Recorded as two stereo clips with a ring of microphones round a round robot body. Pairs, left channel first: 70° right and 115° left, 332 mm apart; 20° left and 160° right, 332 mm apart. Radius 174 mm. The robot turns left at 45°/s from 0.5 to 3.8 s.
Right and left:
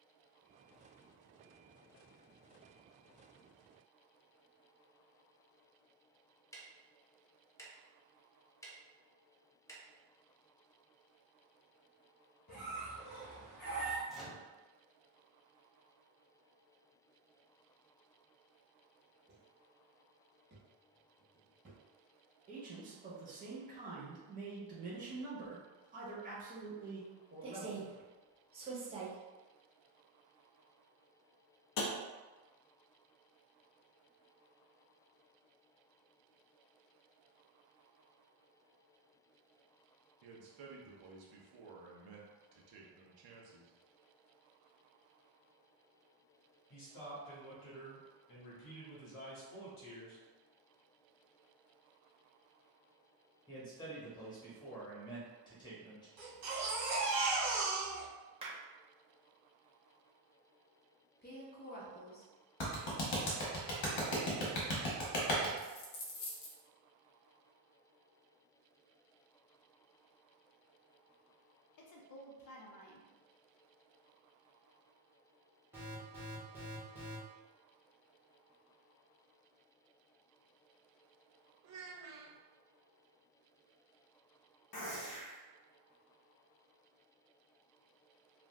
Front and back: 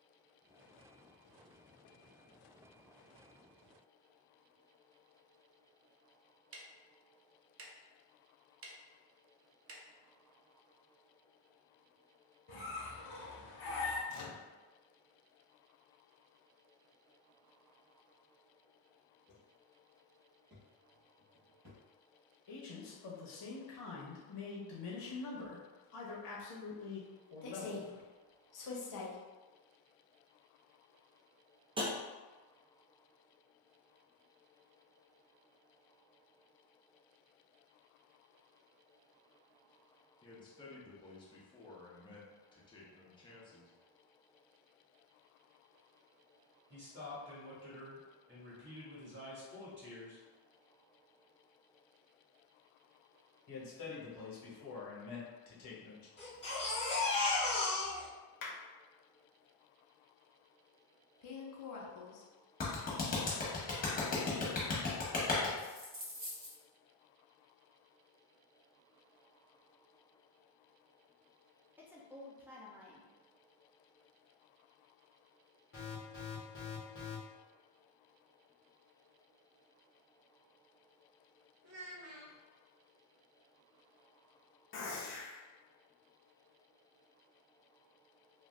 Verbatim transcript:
Agents of the same kind may diminish in number, either absolutely or relatively. Swiss steak. He had studied the place before and meant to take no chances. He stopped and looked at her and repeated with his eyes full of tears. He had studied the place before and meant to take no chances. Peter Corapples. It's an old plan of mine.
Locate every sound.
6.5 s ticking: 145° right, 0.5 m
12.5 s a squeak: 15° right, 1.2 m
14.1 s a microwave: 20° left, 0.6 m
19.3 s footsteps: 75° left, 1.1 m; by 21.8 s straight behind, 1.7 m
22.5 s a man speaking: 45° left, 0.9 m
27.4 s a woman speaking: 40° left, 1.0 m
31.8 s tapping: 85° right, 0.5 m
40.2 s a man speaking: 100° left, 0.8 m
46.7 s a man speaking: 100° right, 1.2 m
53.5 s a man speaking: 10° left, 1.1 m
56.2 s a baby crying: 95° left, 1.4 m
58.4 s a clap: 40° left, 1.0 m
61.2 s a woman speaking: 5° right, 0.8 m
62.6 s a clap: 45° right, 0.9 m
65.6 s a dropped coin: 95° right, 0.6 m
71.8 s a woman speaking: 75° right, 0.6 m
75.7 s an alarm: 30° left, 1.1 m
81.6 s a child speaking: 155° left, 0.6 m
84.7 s a gunshot: 35° right, 0.7 m